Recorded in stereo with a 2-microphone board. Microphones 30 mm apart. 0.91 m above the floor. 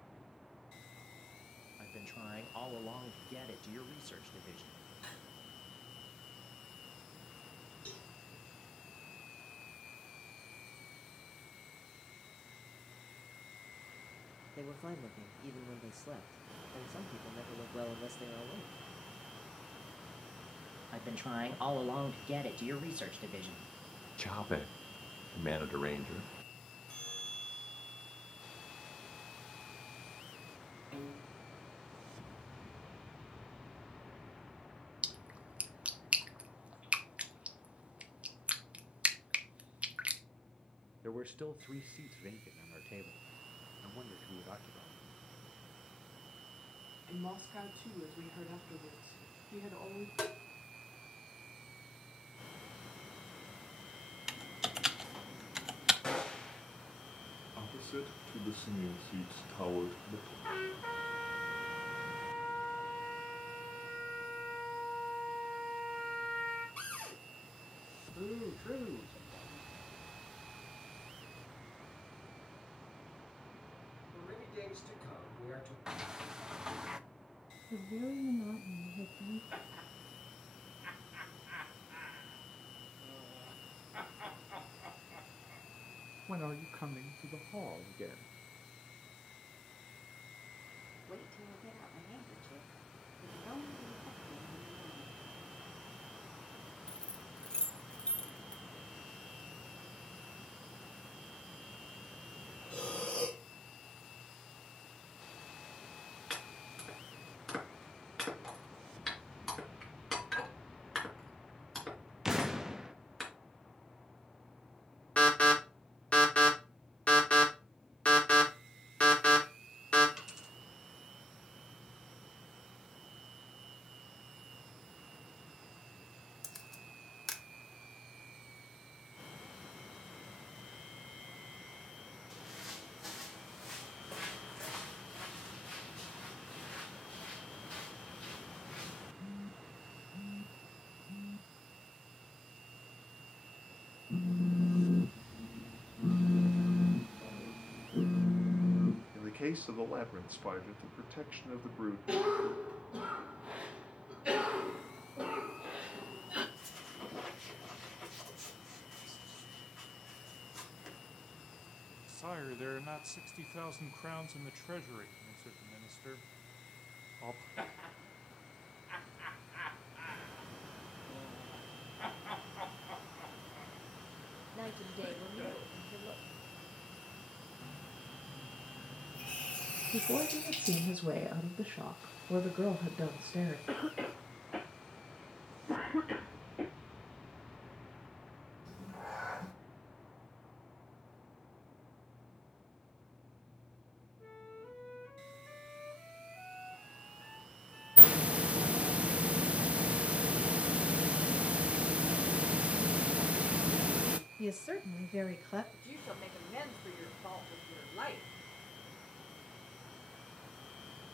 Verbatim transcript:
I've been trying all along to get it to your research division. They were fine-looking, even when they slept, and some people never look well unless they are awake. I've been trying all along to get it to your research division. Chop it, commanded a ranger. There were still three seats vacant on our table. I wondered who would occupy them. In Moscow, too, as we heard afterwards, he had always... Opposite to the singing seats towered the clock. True, true. Days to come, we are to... The very monotony had been... When are you coming to the hall again? Wait till I get out my handkerchief. It's only been In the case of the labyrinth spider, the protection of the brood. Sire, there are not sixty thousand crowns in the treasury, answered the minister. All Night and day will know to look. Before he had seen his way out of the shop, where the girl had done staring, he is certainly very clever. You shall make amends for your fault with your life.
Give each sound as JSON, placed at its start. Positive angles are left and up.
{"t": 1.8, "sound": "a man speaking", "side_deg": 15, "distance_m": 0.8}
{"t": 5.0, "sound": "cutlery clinking", "side_deg": 35, "distance_m": 4.5}
{"t": 7.8, "sound": "a cowbell", "side_deg": 50, "distance_m": 2.0}
{"t": 14.6, "sound": "a man speaking", "side_deg": 5, "distance_m": 0.6}
{"t": 20.9, "sound": "a man speaking", "side_deg": -40, "distance_m": 1.2}
{"t": 24.2, "sound": "a man speaking", "side_deg": 40, "distance_m": 0.8}
{"t": 26.9, "sound": "a bell", "side_deg": 35, "distance_m": 2.5}
{"t": 30.9, "sound": "a piano", "side_deg": -55, "distance_m": 1.1}
{"t": 35.0, "sound": "a splash", "side_deg": -45, "distance_m": 0.7}
{"t": 41.0, "sound": "a man speaking", "side_deg": -45, "distance_m": 0.8}
{"t": 47.1, "sound": "a woman speaking", "side_deg": -55, "distance_m": 2.0}
{"t": 50.2, "sound": "tapping", "side_deg": -5, "distance_m": 4.5}
{"t": 54.3, "sound": "typing on a keyboard", "side_deg": -15, "distance_m": 0.6}
{"t": 56.0, "sound": "a gunshot", "side_deg": 25, "distance_m": 1.5}
{"t": 57.6, "sound": "a man speaking", "side_deg": 60, "distance_m": 1.6}
{"t": 60.4, "sound": "a trumpet", "side_deg": 50, "distance_m": 1.7}
{"t": 66.8, "sound": "a cupboard door", "side_deg": 55, "distance_m": 2.5}
{"t": 68.2, "sound": "a man speaking", "side_deg": -15, "distance_m": 1.1}
{"t": 74.1, "sound": "a man speaking", "side_deg": 35, "distance_m": 4.5}
{"t": 75.9, "sound": "a sliding door", "side_deg": -25, "distance_m": 0.6}
{"t": 77.7, "sound": "a woman speaking", "side_deg": -40, "distance_m": 1.0}
{"t": 79.5, "sound": "laughter", "side_deg": -40, "distance_m": 1.9}
{"t": 86.3, "sound": "a man speaking", "side_deg": -50, "distance_m": 0.9}
{"t": 91.1, "sound": "a woman speaking", "side_deg": 40, "distance_m": 2.0}
{"t": 96.9, "sound": "keys jangling", "side_deg": 30, "distance_m": 0.9}
{"t": 102.7, "sound": "breathing", "side_deg": 35, "distance_m": 2.5}
{"t": 106.3, "sound": "chopping", "side_deg": 10, "distance_m": 3.0}
{"t": 112.2, "sound": "an explosion", "side_deg": -15, "distance_m": 0.6}
{"t": 115.2, "sound": "an alarm", "side_deg": 40, "distance_m": 3.0}
{"t": 120.2, "sound": "a dropped coin", "side_deg": -10, "distance_m": 3.0}
{"t": 126.4, "sound": "a camera shutter", "side_deg": 5, "distance_m": 0.8}
{"t": 132.3, "sound": "footsteps", "side_deg": -10, "distance_m": 1.7}
{"t": 139.2, "sound": "a phone buzzing", "side_deg": -40, "distance_m": 1.2}
{"t": 144.1, "sound": "a phone buzzing", "side_deg": 35, "distance_m": 0.8}
{"t": 149.1, "sound": "a man speaking", "side_deg": -60, "distance_m": 1.1}
{"t": 152.1, "sound": "a cough", "side_deg": -40, "distance_m": 1.3}
{"t": 156.6, "sound": "a squeak", "side_deg": 0, "distance_m": 3.0}
{"t": 162.1, "sound": "a man speaking", "side_deg": -20, "distance_m": 0.5}
{"t": 167.6, "sound": "laughter", "side_deg": 30, "distance_m": 1.5}
{"t": 174.6, "sound": "a woman speaking", "side_deg": -60, "distance_m": 1.0}
{"t": 177.6, "sound": "a running tap", "side_deg": 40, "distance_m": 3.5}
{"t": 179.9, "sound": "a woman speaking", "side_deg": -45, "distance_m": 1.1}
{"t": 183.7, "sound": "a cough", "side_deg": 5, "distance_m": 1.0}
{"t": 188.7, "sound": "a cat meowing", "side_deg": -5, "distance_m": 3.5}
{"t": 194.2, "sound": "a flute", "side_deg": 25, "distance_m": 2.5}
{"t": 198.0, "sound": "a hiss", "side_deg": -50, "distance_m": 0.6}
{"t": 204.4, "sound": "a woman speaking", "side_deg": -20, "distance_m": 1.2}
{"t": 205.7, "sound": "a woman speaking", "side_deg": 70, "distance_m": 1.8}